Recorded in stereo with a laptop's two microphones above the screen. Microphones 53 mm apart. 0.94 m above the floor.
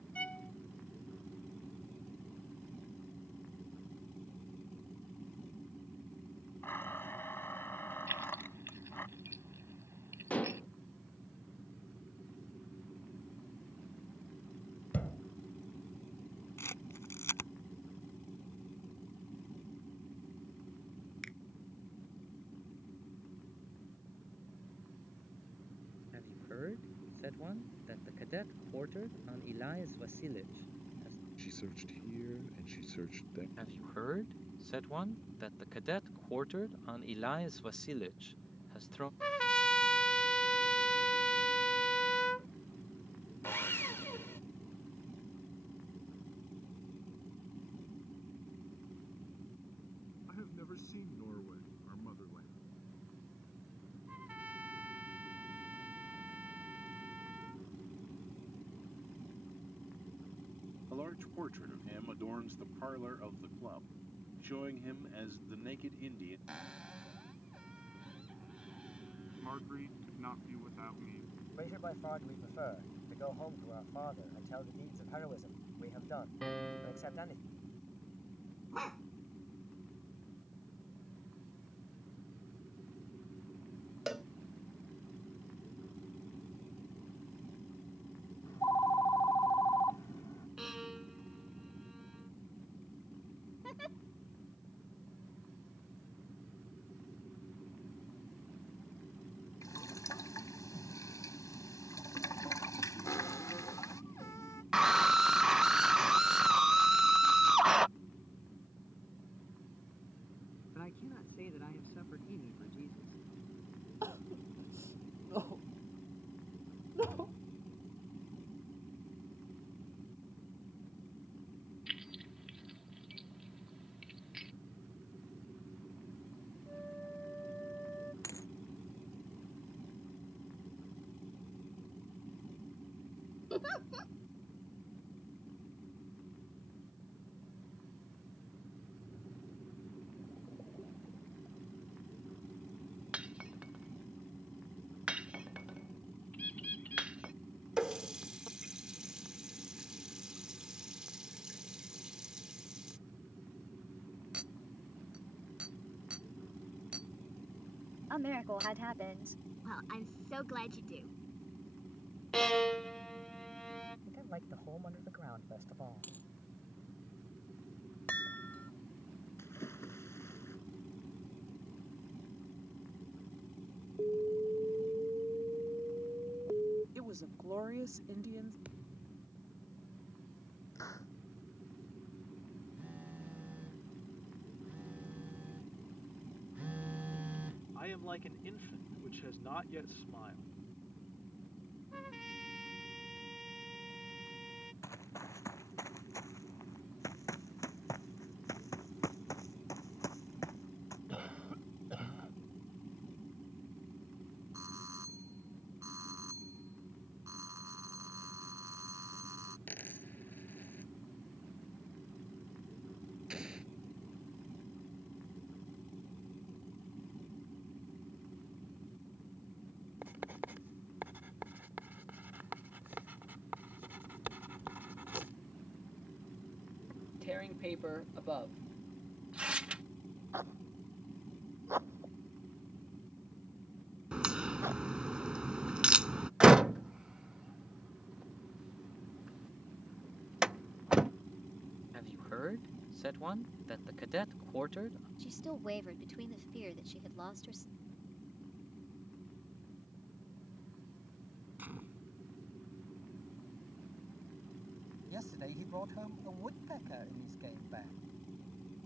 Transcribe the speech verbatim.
Have you heard, said one, that the cadet quartered on Elias Vassilitch has... She searched here and she searched there. Have you heard, said one, that the cadet quartered on Elias Vassilitch has thrown... I have never seen Norway, our motherland. A large portrait of him adorns the parlor of the club, showing him as the naked Indian. Marguerite could not be without me. Greater by far do we prefer to go home to our father and tell the deeds of heroism we have done, and accept anything. But I cannot say that I have suffered any for Jesus. No. No. A miracle had happened. Well, I'm so glad you do. I think I like the home under the ground best of all. It was a glorious Indian... I am like an infant which has not yet smiled. Tearing paper above. Have you heard, said one, that the cadet quartered? She still wavered between the fear that she had lost her... Yesterday he brought home a woodpecker in his game bag.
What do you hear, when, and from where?
0.1 s a violin: 25° left (ahead or behind)
6.6 s a blender: 40° left (ahead or behind)
8.1 s keys jangling: 55° right (ahead or behind)
10.3 s dishes clattering: 25° left (ahead or behind)
14.9 s a thud: 30° left (ahead or behind)
16.6 s a camera shutter: 55° left (ahead or behind)
21.2 s a finger snap: 10° left (ahead or behind)
26.1 s a man speaking: 45° right (ahead or behind)
31.4 s a man speaking: 10° left (ahead or behind)
33.6 s a man speaking: 15° left (ahead or behind)
39.2 s a trumpet: 15° left (ahead or behind)
43.4 s sawing: 50° left (ahead or behind)
50.3 s a man speaking: 70° left (ahead or behind)
54.1 s a trumpet: 25° right (ahead or behind)
60.9 s a man speaking: 45° right (ahead or behind)
66.5 s a cupboard door: 20° right (ahead or behind)
69.4 s a man speaking: 35° right (ahead or behind)
71.6 s a man speaking: 65° left (ahead or behind)
76.4 s a piano: 5° left (ahead or behind)
78.7 s a dog barking: centre (ahead or behind)
84.1 s a cowbell: 5° right (ahead or behind)
88.5 s a phone ringing: 75° left (ahead or behind)
90.6 s a violin: 5° right (ahead or behind)
93.6 s a giggle: centre (ahead or behind)
99.6 s boiling: 85° left
103.0 s a cupboard door: 75° left (ahead or behind)
104.7 s a scream: 10° right (ahead or behind)
110.8 s a man speaking: 25° left (ahead or behind)
114.0 s crying: 55° right (ahead or behind)
117.0 s a thud: 35° left (ahead or behind)
121.9 s keys jangling: 5° right (ahead or behind)
126.7 s a flute: 15° left (ahead or behind)
128.2 s a dropped coin: 70° left (ahead or behind)
133.5 s a giggle: 10° left (ahead or behind)
139.0 s a splash: 25° left (ahead or behind)
143.1 s breaking glass: 25° right (ahead or behind)
146.3 s a bird: 30° left (ahead or behind)
147.8 s a running tap: 10° right (ahead or behind)
154.3 s a clink: 20° right (ahead or behind)
158.1 s a woman speaking: 40° right (ahead or behind)
159.7 s a woman speaking: 5° left (ahead or behind)
162.3 s a violin: 5° left (ahead or behind)
164.1 s a man speaking: 55° right (ahead or behind)
166.0 s a dropped coin: 30° left (ahead or behind)
168.1 s a chime: 30° left (ahead or behind)
169.4 s a splash: 55° left (ahead or behind)
174.0 s an alarm: 65° right (ahead or behind)
176.9 s a woman speaking: 75° right (ahead or behind)
178.7 s a thud: 20° right (ahead or behind)
180.8 s a hiss: 70° left (ahead or behind)
182.8 s a phone buzzing: 30° right (ahead or behind)
187.8 s a man speaking: 35° left (ahead or behind)
191.9 s a trumpet: 5° right (ahead or behind)
194.8 s running footsteps: 65° left (ahead or behind); by 201.0 s 70° left (ahead or behind)
201.1 s a cough: 25° right (ahead or behind)
204.5 s a doorbell: 65° right (ahead or behind)
209.7 s a dropped coin: 35° left (ahead or behind)
213.3 s an explosion: 15° right (ahead or behind)
220.0 s writing: 35° right (ahead or behind)
226.9 s tearing paper: 25° right (ahead or behind)
230.3 s a zipper: 55° right (ahead or behind)
234.1 s a crack: 15° right (ahead or behind)
236.4 s a door slam: 15° right (ahead or behind)
241.9 s a man speaking: 10° right (ahead or behind)
245.2 s a woman speaking: centre (ahead or behind)
251.6 s a gunshot: 35° right (ahead or behind)
255.1 s a man speaking: 85° right